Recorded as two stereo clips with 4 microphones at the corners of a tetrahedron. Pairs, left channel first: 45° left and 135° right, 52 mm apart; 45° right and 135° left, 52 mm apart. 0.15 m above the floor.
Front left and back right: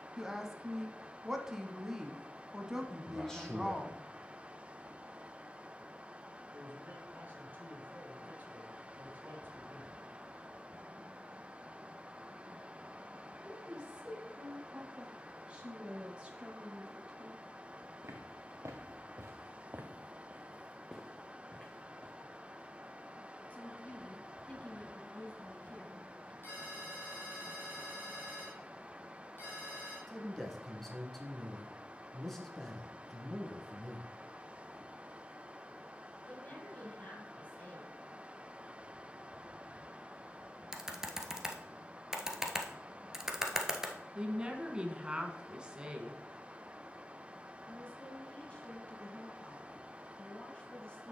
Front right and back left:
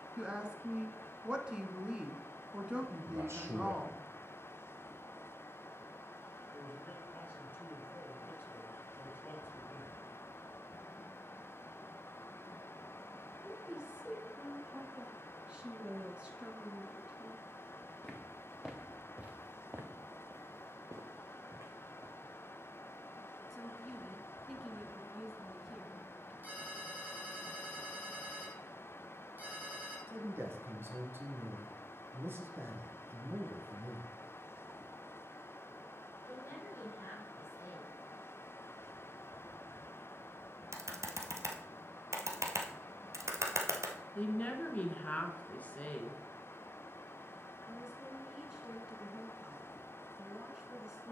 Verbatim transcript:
You ask me, what do you believe, or don't you believe at all? Sudden death comes home to me, and Missus Bennet, and murder for me. It would never be half the same. They've never been half the same. I was spending each day for the hilltop. I watched for the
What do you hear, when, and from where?
0.2 s a woman speaking: 160° left, 1.0 m
3.1 s a man speaking: 125° left, 2.5 m
6.5 s a man speaking: 90° right, 1.9 m
13.4 s a woman speaking: straight behind, 1.1 m
18.0 s footsteps: 130° right, 1.7 m; by 22.1 s 110° left, 2.0 m
23.5 s a woman speaking: 35° left, 1.2 m
26.4 s a ringtone: 85° left, 3.5 m
30.1 s a man speaking: 125° left, 1.9 m
36.2 s a woman speaking: 5° right, 4 m
40.7 s typing on a keyboard: 145° left, 1.1 m
44.1 s a woman speaking: 75° right, 1.3 m
47.7 s a woman speaking: 75° left, 1.1 m